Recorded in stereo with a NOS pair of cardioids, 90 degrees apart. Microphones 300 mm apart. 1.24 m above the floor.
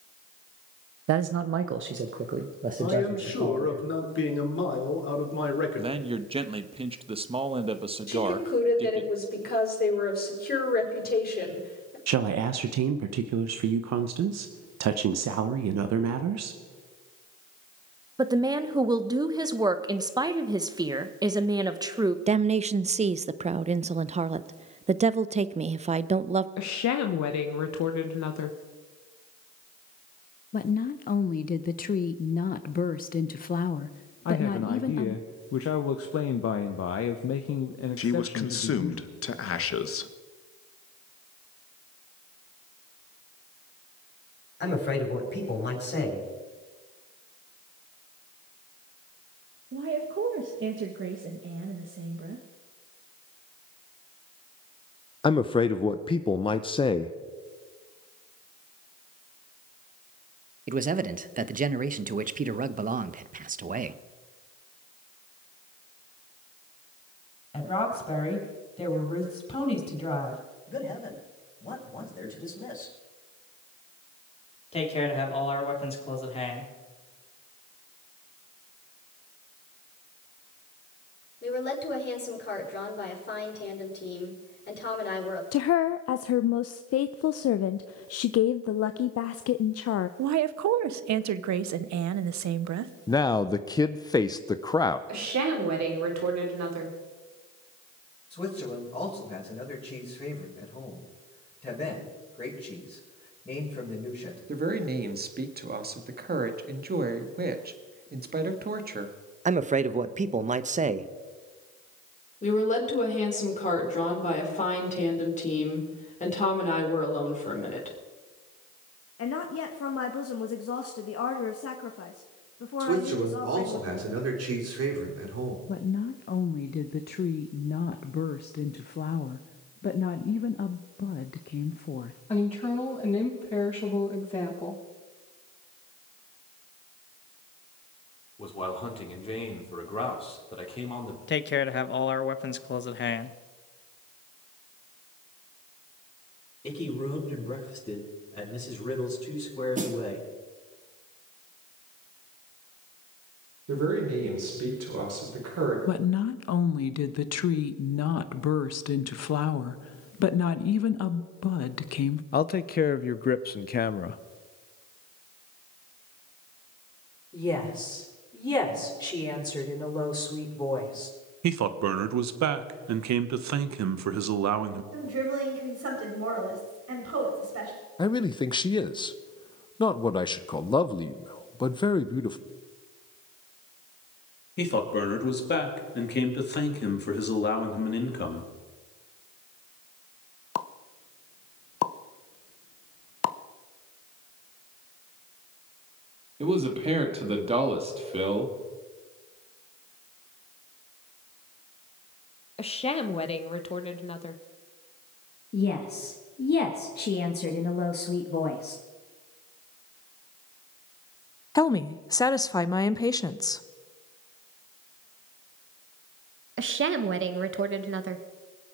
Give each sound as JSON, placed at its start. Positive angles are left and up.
{"t": 1.1, "sound": "a man speaking", "azimuth_deg": -65, "distance_m": 0.7}
{"t": 2.8, "sound": "a man speaking", "azimuth_deg": 40, "distance_m": 3.5}
{"t": 5.8, "sound": "a man speaking", "azimuth_deg": -20, "distance_m": 1.1}
{"t": 8.1, "sound": "a woman speaking", "azimuth_deg": 30, "distance_m": 5.0}
{"t": 12.1, "sound": "a woman speaking", "azimuth_deg": -60, "distance_m": 0.8}
{"t": 18.2, "sound": "a woman speaking", "azimuth_deg": -15, "distance_m": 1.2}
{"t": 22.3, "sound": "a woman speaking", "azimuth_deg": -20, "distance_m": 0.6}
{"t": 26.6, "sound": "a woman speaking", "azimuth_deg": 70, "distance_m": 1.1}
{"t": 30.5, "sound": "a woman speaking", "azimuth_deg": 30, "distance_m": 0.6}
{"t": 34.2, "sound": "a man speaking", "azimuth_deg": 55, "distance_m": 1.0}
{"t": 38.0, "sound": "a man speaking", "azimuth_deg": 50, "distance_m": 1.4}
{"t": 44.6, "sound": "a man speaking", "azimuth_deg": 35, "distance_m": 5.0}
{"t": 49.7, "sound": "a woman speaking", "azimuth_deg": -40, "distance_m": 1.6}
{"t": 55.2, "sound": "a man speaking", "azimuth_deg": 20, "distance_m": 0.5}
{"t": 60.7, "sound": "a man speaking", "azimuth_deg": -25, "distance_m": 0.8}
{"t": 67.5, "sound": "a woman speaking", "azimuth_deg": 20, "distance_m": 6.0}
{"t": 70.7, "sound": "a man speaking", "azimuth_deg": 25, "distance_m": 5.5}
{"t": 74.7, "sound": "a man speaking", "azimuth_deg": 20, "distance_m": 4.0}
{"t": 81.4, "sound": "a woman speaking", "azimuth_deg": 35, "distance_m": 5.0}
{"t": 85.5, "sound": "a woman speaking", "azimuth_deg": 55, "distance_m": 0.6}
{"t": 90.2, "sound": "a woman speaking", "azimuth_deg": -70, "distance_m": 0.8}
{"t": 93.1, "sound": "a man speaking", "azimuth_deg": 15, "distance_m": 0.5}
{"t": 95.1, "sound": "a woman speaking", "azimuth_deg": -65, "distance_m": 4.0}
{"t": 98.3, "sound": "a man speaking", "azimuth_deg": 15, "distance_m": 5.0}
{"t": 104.5, "sound": "a man speaking", "azimuth_deg": -30, "distance_m": 1.8}
{"t": 109.5, "sound": "a man speaking", "azimuth_deg": -25, "distance_m": 0.8}
{"t": 112.4, "sound": "a woman speaking", "azimuth_deg": 25, "distance_m": 4.0}
{"t": 119.2, "sound": "a woman speaking", "azimuth_deg": 50, "distance_m": 1.3}
{"t": 122.8, "sound": "a man speaking", "azimuth_deg": -55, "distance_m": 4.5}
{"t": 125.7, "sound": "a woman speaking", "azimuth_deg": 35, "distance_m": 0.8}
{"t": 132.3, "sound": "a woman speaking", "azimuth_deg": 20, "distance_m": 5.0}
{"t": 138.4, "sound": "a man speaking", "azimuth_deg": 20, "distance_m": 4.0}
{"t": 141.3, "sound": "a man speaking", "azimuth_deg": 40, "distance_m": 0.9}
{"t": 146.6, "sound": "a man speaking", "azimuth_deg": 15, "distance_m": 6.0}
{"t": 149.8, "sound": "a snare drum", "azimuth_deg": -25, "distance_m": 2.0}
{"t": 153.7, "sound": "a man speaking", "azimuth_deg": -55, "distance_m": 4.0}
{"t": 155.9, "sound": "a woman speaking", "azimuth_deg": 55, "distance_m": 1.1}
{"t": 162.3, "sound": "a man speaking", "azimuth_deg": 35, "distance_m": 0.5}
{"t": 167.3, "sound": "a woman speaking", "azimuth_deg": 15, "distance_m": 5.0}
{"t": 171.4, "sound": "a man speaking", "azimuth_deg": -70, "distance_m": 1.1}
{"t": 174.9, "sound": "a woman speaking", "azimuth_deg": -55, "distance_m": 4.5}
{"t": 178.0, "sound": "a man speaking", "azimuth_deg": 15, "distance_m": 0.6}
{"t": 184.6, "sound": "a man speaking", "azimuth_deg": 35, "distance_m": 3.0}
{"t": 190.6, "sound": "a pop", "azimuth_deg": 55, "distance_m": 0.7}
{"t": 196.4, "sound": "a man speaking", "azimuth_deg": -20, "distance_m": 2.0}
{"t": 202.6, "sound": "a woman speaking", "azimuth_deg": 20, "distance_m": 1.3}
{"t": 205.5, "sound": "a woman speaking", "azimuth_deg": 35, "distance_m": 1.4}
{"t": 211.6, "sound": "a woman speaking", "azimuth_deg": 15, "distance_m": 0.6}
{"t": 216.6, "sound": "a woman speaking", "azimuth_deg": -40, "distance_m": 1.3}